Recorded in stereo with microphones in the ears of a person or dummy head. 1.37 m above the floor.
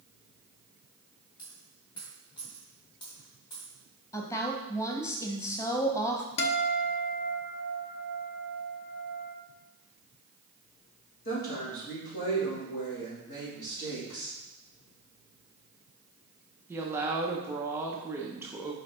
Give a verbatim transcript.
About once in so often. Sometimes we play away and make mistakes. He allowed a broad grin to open.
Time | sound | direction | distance
1.4 | a dropped coin | 30° left (ahead or behind) | 2 m
4.1 | a woman speaking | 20° left (ahead or behind) | 0.8 m
6.4 | a guitar | 65° left (ahead or behind) | 0.7 m
11.2 | a woman speaking | 60° left (ahead or behind) | 2.5 m
16.7 | a woman speaking | 10° right (ahead or behind) | 0.9 m